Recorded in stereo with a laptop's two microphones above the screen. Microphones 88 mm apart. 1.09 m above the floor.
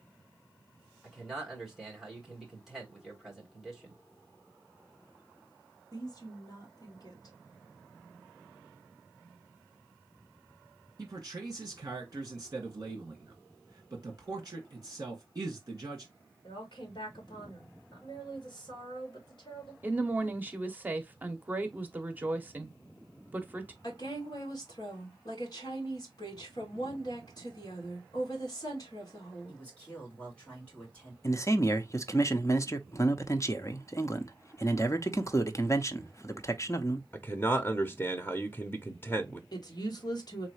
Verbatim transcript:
I cannot understand how you can be content with your present condition. Please do not think it. He portrays his characters instead of labeling them, but the portrait itself is the judgment. It all came back upon her, not merely the sorrow, but the terrible... In the morning she was safe, and great was the rejoicing. But for t a gangway was thrown, like a Chinese bridge, from one deck to the other, over the center of the hold. He was killed while trying to attend... In the same year, he was commissioned Minister Plenipotentiary to England, and endeavored to conclude a convention for the protection of... I cannot understand how you can be content with... It's useless to...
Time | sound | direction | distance
1.0 | a man speaking | 5° right (ahead or behind) | 1.4 m
5.9 | a woman speaking | 45° left (ahead or behind) | 1.7 m
11.0 | a man speaking | 40° right (ahead or behind) | 1.4 m
16.4 | a woman speaking | 55° left (ahead or behind) | 2.5 m
19.8 | a woman speaking | 15° right (ahead or behind) | 0.7 m
23.8 | a woman speaking | 45° left (ahead or behind) | 2.5 m
29.5 | a man speaking | 15° left (ahead or behind) | 2.5 m
31.2 | a man speaking | 35° left (ahead or behind) | 0.5 m
37.1 | a man speaking | 25° left (ahead or behind) | 0.6 m
39.5 | a woman speaking | 50° left (ahead or behind) | 1.3 m